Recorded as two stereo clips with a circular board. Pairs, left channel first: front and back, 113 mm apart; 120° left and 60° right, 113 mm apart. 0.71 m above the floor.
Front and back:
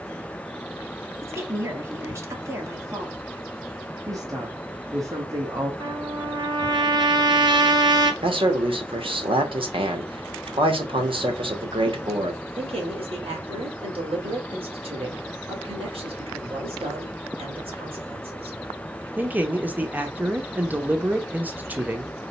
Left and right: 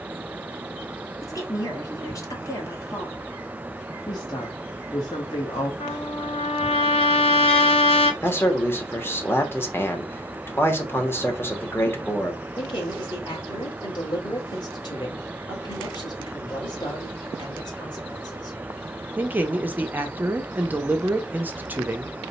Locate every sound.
1.2 s a woman speaking: 140° left, 1.2 m
4.1 s a woman speaking: 145° left, 0.9 m
5.8 s a trumpet: 140° left, 0.8 m
8.2 s a man speaking: straight behind, 0.9 m
12.6 s a man speaking: 165° left, 1.5 m
19.2 s a man speaking: 120° right, 0.6 m